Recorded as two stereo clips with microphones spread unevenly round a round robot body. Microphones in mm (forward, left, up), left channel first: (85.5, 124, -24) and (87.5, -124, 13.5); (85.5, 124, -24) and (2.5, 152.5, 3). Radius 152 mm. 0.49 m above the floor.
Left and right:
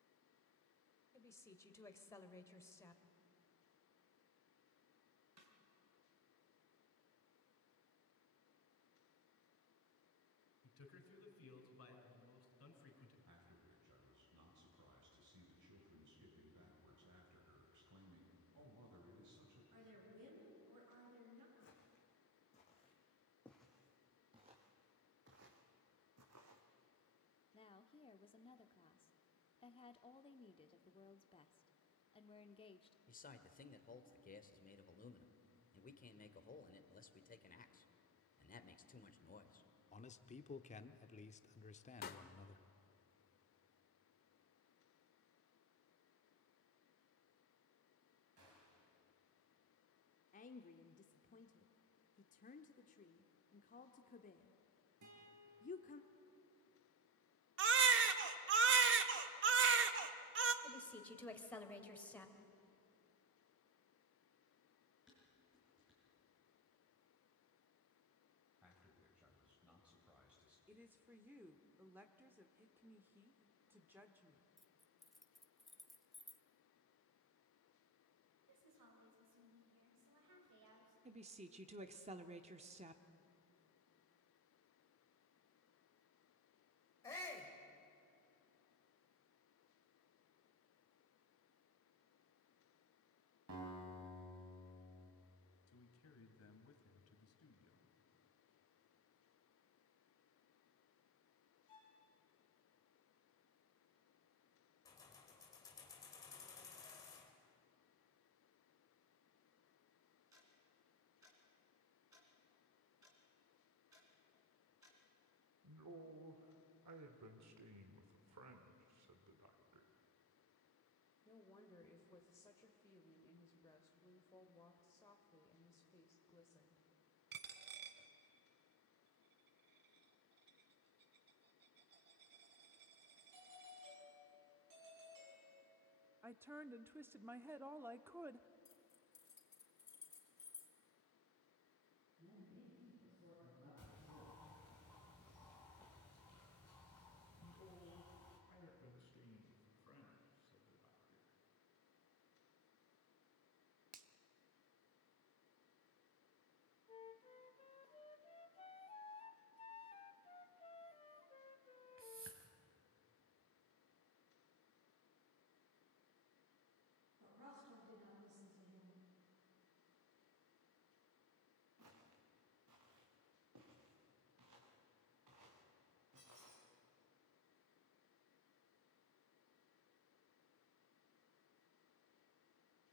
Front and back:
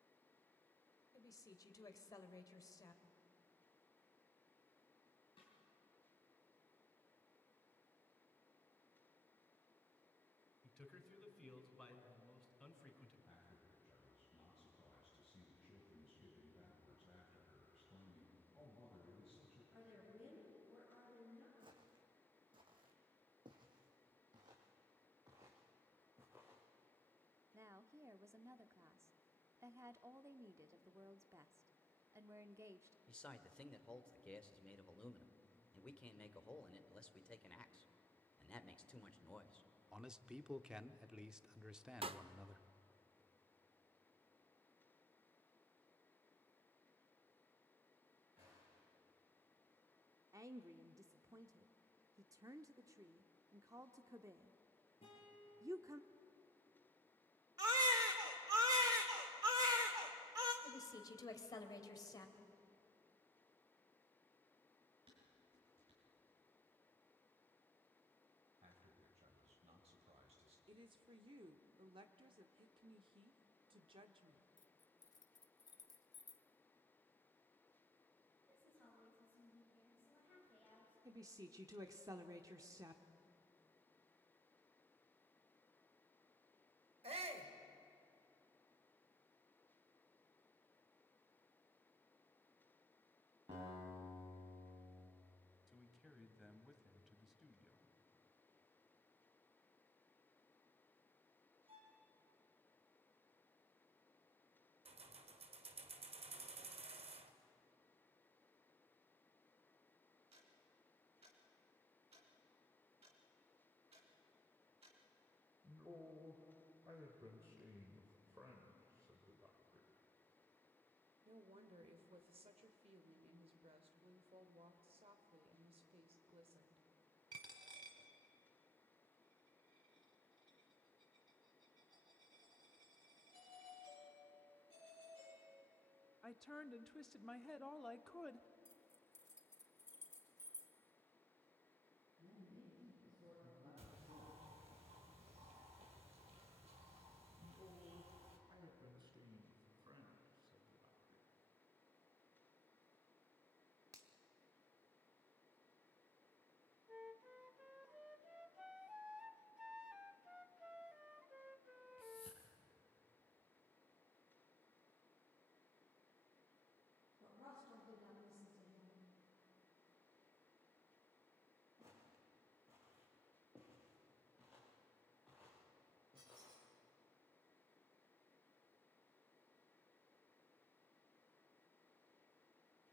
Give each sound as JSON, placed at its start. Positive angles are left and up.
{"t": 1.1, "sound": "a woman speaking", "azimuth_deg": 15, "distance_m": 1.9}
{"t": 5.4, "sound": "a snare drum", "azimuth_deg": -70, "distance_m": 3.5}
{"t": 10.6, "sound": "a man speaking", "azimuth_deg": 60, "distance_m": 4.5}
{"t": 13.3, "sound": "a man speaking", "azimuth_deg": -100, "distance_m": 3.0}
{"t": 19.7, "sound": "a woman speaking", "azimuth_deg": -110, "distance_m": 6.5}
{"t": 21.6, "sound": "footsteps", "azimuth_deg": 150, "distance_m": 2.0}
{"t": 27.5, "sound": "a woman speaking", "azimuth_deg": 95, "distance_m": 0.8}
{"t": 33.1, "sound": "a man speaking", "azimuth_deg": 45, "distance_m": 1.6}
{"t": 39.9, "sound": "a man speaking", "azimuth_deg": 60, "distance_m": 0.8}
{"t": 42.0, "sound": "a pop", "azimuth_deg": 140, "distance_m": 0.7}
{"t": 48.4, "sound": "a gunshot", "azimuth_deg": -130, "distance_m": 4.0}
{"t": 50.3, "sound": "a woman speaking", "azimuth_deg": 100, "distance_m": 0.8}
{"t": 55.0, "sound": "a guitar", "azimuth_deg": -80, "distance_m": 5.5}
{"t": 57.6, "sound": "a baby crying", "azimuth_deg": -130, "distance_m": 0.7}
{"t": 60.6, "sound": "a woman speaking", "azimuth_deg": 10, "distance_m": 2.5}
{"t": 65.1, "sound": "dishes clattering", "azimuth_deg": 180, "distance_m": 5.5}
{"t": 68.6, "sound": "a man speaking", "azimuth_deg": 180, "distance_m": 2.5}
{"t": 70.7, "sound": "a woman speaking", "azimuth_deg": 180, "distance_m": 0.8}
{"t": 74.6, "sound": "keys jangling", "azimuth_deg": 5, "distance_m": 1.2}
{"t": 78.5, "sound": "a woman speaking", "azimuth_deg": -105, "distance_m": 3.0}
{"t": 81.0, "sound": "a woman speaking", "azimuth_deg": -145, "distance_m": 0.7}
{"t": 87.0, "sound": "a shout", "azimuth_deg": 165, "distance_m": 2.0}
{"t": 93.5, "sound": "a guitar", "azimuth_deg": -135, "distance_m": 3.5}
{"t": 95.7, "sound": "a man speaking", "azimuth_deg": 70, "distance_m": 2.5}
{"t": 101.7, "sound": "a violin", "azimuth_deg": 165, "distance_m": 4.0}
{"t": 104.8, "sound": "keys jangling", "azimuth_deg": 165, "distance_m": 1.1}
{"t": 110.3, "sound": "ticking", "azimuth_deg": -170, "distance_m": 2.0}
{"t": 115.6, "sound": "a man speaking", "azimuth_deg": -115, "distance_m": 1.4}
{"t": 121.2, "sound": "a woman speaking", "azimuth_deg": 165, "distance_m": 1.7}
{"t": 127.3, "sound": "a dropped coin", "azimuth_deg": -145, "distance_m": 0.5}
{"t": 133.3, "sound": "a doorbell", "azimuth_deg": -125, "distance_m": 7.0}
{"t": 136.2, "sound": "a woman speaking", "azimuth_deg": 0, "distance_m": 0.7}
{"t": 138.7, "sound": "keys jangling", "azimuth_deg": 40, "distance_m": 4.5}
{"t": 142.2, "sound": "a man speaking", "azimuth_deg": -150, "distance_m": 6.0}
{"t": 143.8, "sound": "a bird", "azimuth_deg": 170, "distance_m": 1.8}
{"t": 147.4, "sound": "a man speaking", "azimuth_deg": 130, "distance_m": 5.0}
{"t": 153.9, "sound": "a finger snap", "azimuth_deg": -140, "distance_m": 0.6}
{"t": 156.9, "sound": "a flute", "azimuth_deg": 60, "distance_m": 0.8}
{"t": 162.0, "sound": "a whoosh", "azimuth_deg": -50, "distance_m": 2.5}
{"t": 167.2, "sound": "a woman speaking", "azimuth_deg": -130, "distance_m": 8.5}
{"t": 171.8, "sound": "footsteps", "azimuth_deg": -130, "distance_m": 3.0}
{"t": 176.2, "sound": "a squeak", "azimuth_deg": -160, "distance_m": 6.0}